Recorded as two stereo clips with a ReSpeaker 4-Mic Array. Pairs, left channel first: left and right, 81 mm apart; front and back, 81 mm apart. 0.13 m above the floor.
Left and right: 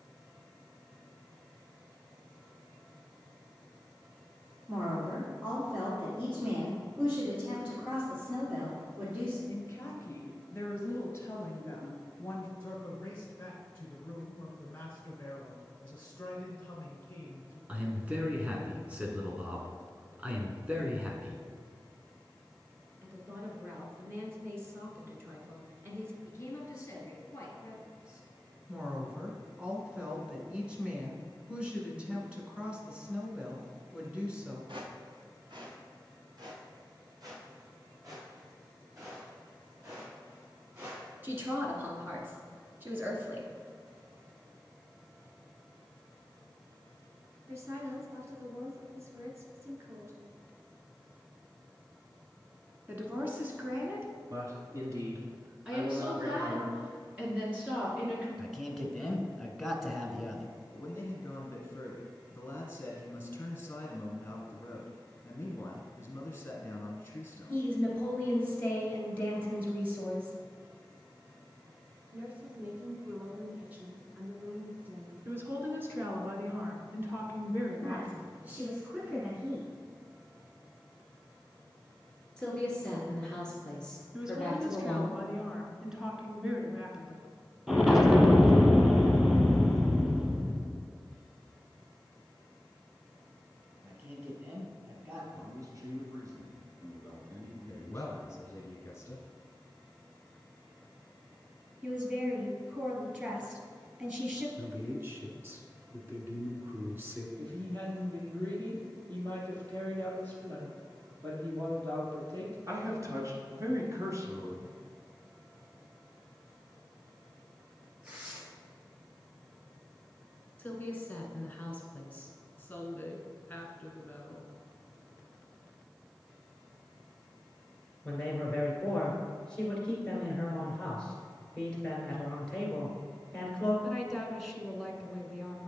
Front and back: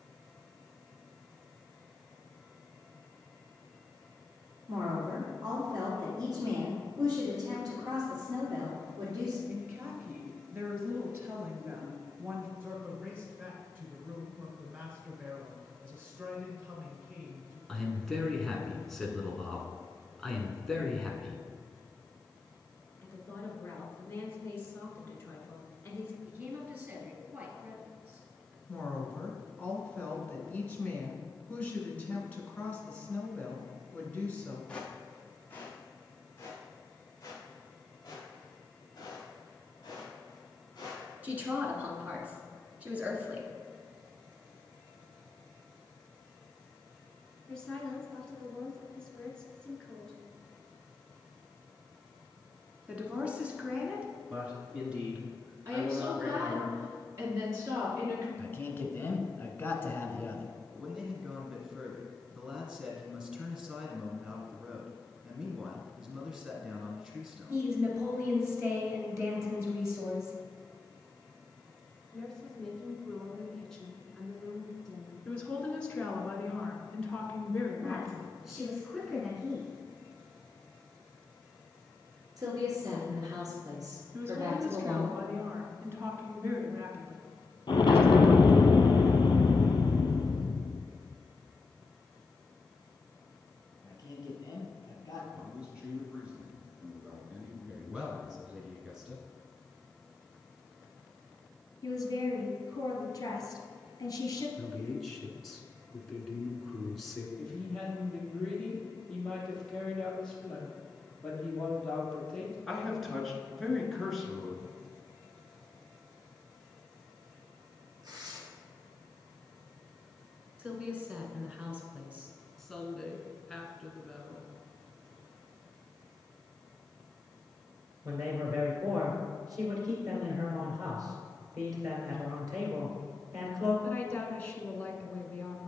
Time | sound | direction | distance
4.7 | a woman speaking | 160° right | 2.5 m
9.5 | a woman speaking | 135° left | 1.5 m
12.6 | a man speaking | 135° left | 1.2 m
17.7 | a man speaking | 75° right | 1.1 m
23.0 | a woman speaking | 50° right | 1.8 m
26.2 | a woman speaking | 130° left | 1.9 m
28.7 | a woman speaking | 30° right | 1.5 m
34.7 | footsteps | 75° right | 1.7 m
41.2 | a woman speaking | 130° right | 1.5 m
47.5 | a woman speaking | 75° right | 1.8 m
52.9 | a woman speaking | 125° right | 1.3 m
54.3 | a man speaking | 115° right | 1.6 m
55.6 | a woman speaking | 160° right | 2 m
58.4 | a man speaking | straight ahead | 1.1 m
60.7 | a man speaking | 115° left | 1.5 m
67.5 | a woman speaking | 150° left | 2.5 m
72.1 | a woman speaking | 70° right | 1.2 m
75.2 | a woman speaking | 65° right | 1.3 m
77.8 | a woman speaking | 100° right | 1.6 m
82.4 | a woman speaking | 170° left | 1.7 m
84.1 | a woman speaking | 165° right | 1.2 m
87.7 | an explosion | 5° right | 1.0 m
93.8 | a man speaking | 30° right | 2.5 m
95.3 | a man speaking | 110° right | 2 m
97.7 | a man speaking | 105° left | 1.2 m
101.8 | a woman speaking | 25° right | 1.8 m
104.6 | a man speaking | 85° right | 1.4 m
107.4 | a woman speaking | 80° right | 2.5 m
112.7 | a man speaking | 90° right | 1.5 m
118.0 | tearing paper | 165° right | 2.0 m
120.6 | a woman speaking | 130° left | 1.1 m
122.6 | a woman speaking | 80° left | 1.1 m
128.1 | a man speaking | 165° left | 2.5 m
133.8 | a woman speaking | 10° right | 1.0 m